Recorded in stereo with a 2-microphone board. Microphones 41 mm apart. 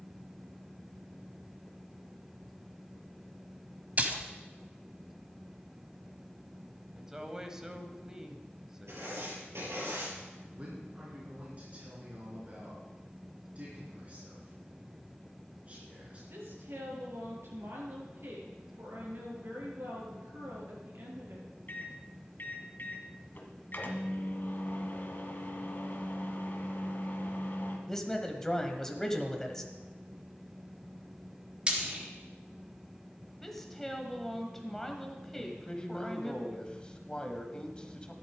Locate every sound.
4.0 s a splash: 40° right (ahead or behind), 1.2 m
6.9 s a woman speaking: 15° right (ahead or behind), 1.2 m
8.9 s writing: 75° right (ahead or behind), 5 m
10.6 s a man speaking: 35° right (ahead or behind), 4 m
16.3 s a woman speaking: 75° right (ahead or behind), 5 m
21.7 s a microwave: 50° left (ahead or behind), 1.8 m
27.9 s a man speaking: 10° left (ahead or behind), 1.4 m
31.7 s frying: 25° right (ahead or behind), 3 m
33.4 s a woman speaking: 10° left (ahead or behind), 1.6 m
35.3 s a man speaking: 20° left (ahead or behind), 1.4 m